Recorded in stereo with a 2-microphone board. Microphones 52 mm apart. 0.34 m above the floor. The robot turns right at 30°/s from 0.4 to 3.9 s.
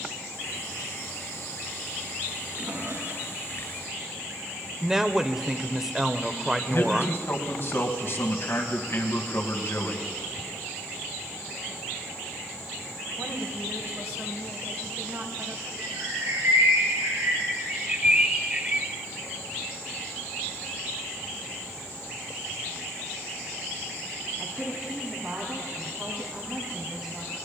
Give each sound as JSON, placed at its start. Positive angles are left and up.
{"t": 2.5, "sound": "a drawer", "side_deg": -40, "distance_m": 4.5}
{"t": 4.8, "sound": "a woman speaking", "side_deg": -10, "distance_m": 0.9}
{"t": 6.7, "sound": "a man speaking", "side_deg": 55, "distance_m": 2.0}
{"t": 13.2, "sound": "a woman speaking", "side_deg": -55, "distance_m": 3.0}
{"t": 15.8, "sound": "a bird", "side_deg": -65, "distance_m": 5.5}
{"t": 17.5, "sound": "a bird", "side_deg": -25, "distance_m": 0.9}
{"t": 24.4, "sound": "a woman speaking", "side_deg": -25, "distance_m": 2.5}